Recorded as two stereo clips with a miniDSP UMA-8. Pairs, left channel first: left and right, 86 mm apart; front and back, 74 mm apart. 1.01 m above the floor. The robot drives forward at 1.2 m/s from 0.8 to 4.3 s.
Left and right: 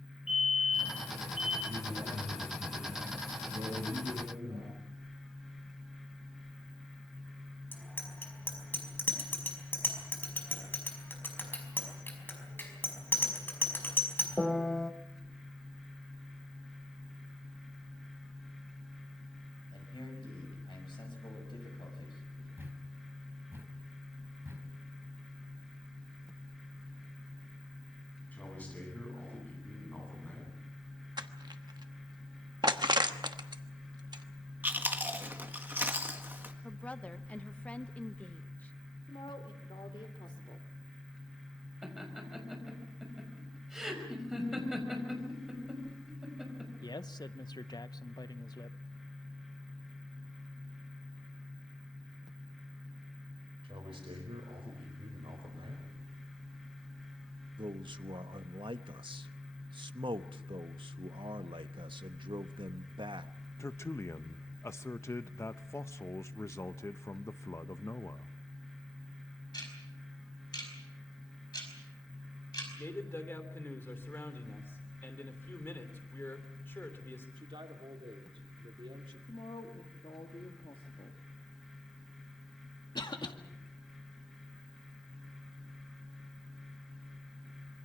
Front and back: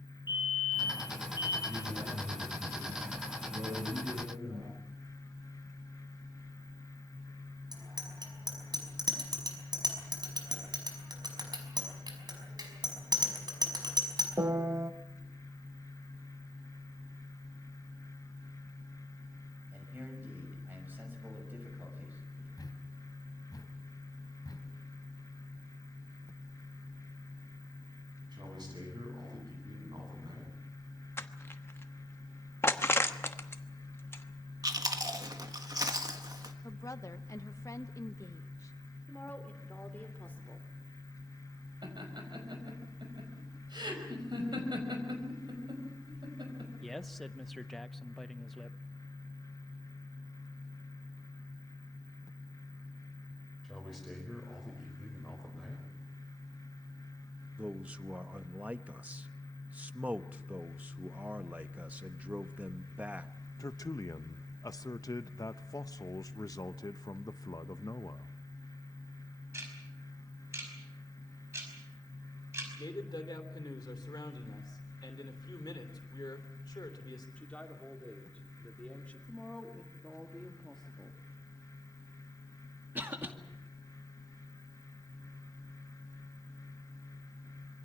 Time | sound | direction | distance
0.3 | a fire alarm | 10° right | 6.5 m
1.7 | a man speaking | 110° right | 9.5 m
7.7 | a bicycle bell | 155° left | 5 m
14.4 | a piano | 175° left | 1.0 m
19.7 | a man speaking | 115° left | 5.5 m
22.6 | a thud | 30° right | 3 m
28.3 | a man speaking | 160° left | 8.5 m
31.2 | crushing | 55° right | 1.1 m
34.6 | chewing | 155° right | 1.7 m
36.6 | a woman speaking | 20° left | 0.9 m
39.1 | a woman speaking | 65° left | 3 m
41.8 | laughter | 175° right | 6 m
46.8 | a man speaking | 90° left | 0.7 m
53.6 | a man speaking | 90° right | 4.5 m
57.6 | a man speaking | 110° right | 1.0 m
63.6 | a man speaking | 35° left | 0.6 m
69.5 | ticking | 130° left | 5.5 m
72.8 | a man speaking | 25° left | 3 m
77.4 | a man speaking | 70° right | 2.5 m
79.3 | a woman speaking | 85° left | 1.5 m
83.0 | a cough | 120° left | 2 m